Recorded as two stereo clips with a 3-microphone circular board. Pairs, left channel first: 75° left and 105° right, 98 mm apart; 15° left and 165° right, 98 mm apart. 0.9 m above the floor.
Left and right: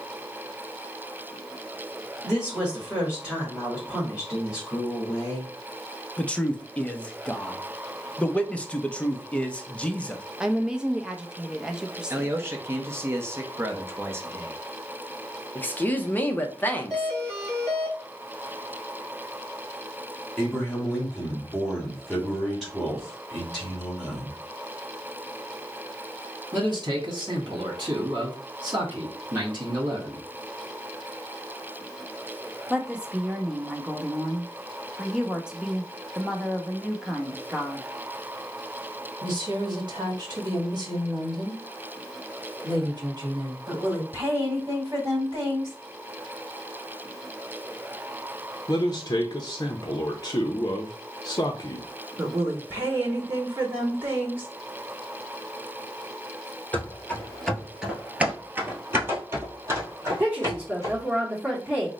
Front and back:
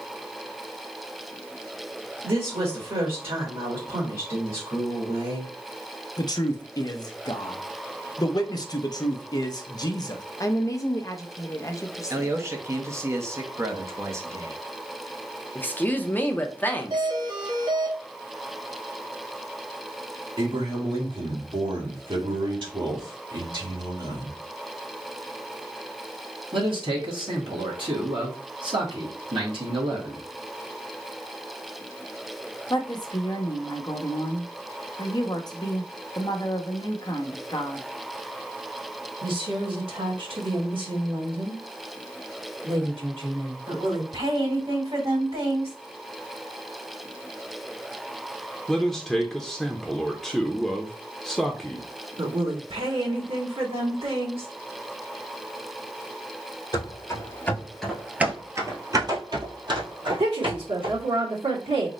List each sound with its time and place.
2.2 s a woman speaking: 175° left, 1.6 m
6.2 s a man speaking: straight ahead, 0.6 m
10.4 s a woman speaking: 25° right, 0.6 m
12.1 s a man speaking: 140° right, 0.8 m
15.6 s a woman speaking: 45° left, 0.6 m
16.9 s a doorbell: 165° left, 1.7 m
20.4 s a man speaking: 170° left, 2 m
26.5 s a man speaking: 145° right, 1.7 m
32.7 s a woman speaking: 25° right, 0.9 m
39.2 s a woman speaking: 145° right, 1.5 m
43.7 s a woman speaking: 165° right, 2 m
48.7 s a man speaking: 100° left, 0.6 m
52.2 s a woman speaking: 175° right, 2.0 m
56.7 s running footsteps: 5° left, 1.1 m; by 61.1 s 160° right, 2.5 m
60.1 s a woman speaking: 170° right, 1.8 m